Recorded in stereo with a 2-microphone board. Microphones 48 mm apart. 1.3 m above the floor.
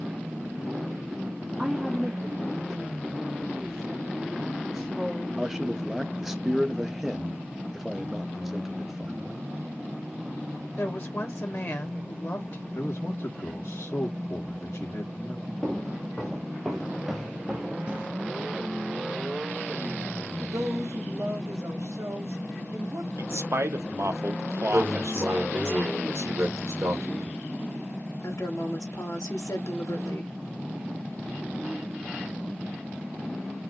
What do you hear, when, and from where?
1.6 s a woman speaking: 10° right (ahead or behind), 0.6 m
5.4 s a man speaking: 10° right (ahead or behind), 0.7 m
10.8 s a woman speaking: 60° left (ahead or behind), 1.1 m
12.7 s a man speaking: 65° left (ahead or behind), 1.4 m
15.6 s footsteps: 20° left (ahead or behind), 1.6 m; by 18.1 s 25° right (ahead or behind), 1.4 m
20.4 s a woman speaking: 75° right (ahead or behind), 1.8 m
23.2 s a man speaking: 60° right (ahead or behind), 0.8 m
24.7 s a man speaking: 65° right (ahead or behind), 1.4 m
28.2 s a woman speaking: 80° left, 1.6 m